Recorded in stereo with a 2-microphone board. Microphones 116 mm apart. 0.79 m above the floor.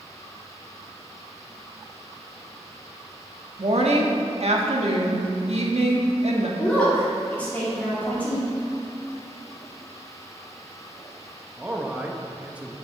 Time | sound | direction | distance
3.6 | a woman speaking | 60° right (ahead or behind) | 1.3 m
6.6 | a woman speaking | 10° left (ahead or behind) | 2.5 m
11.6 | a man speaking | 10° right (ahead or behind) | 0.7 m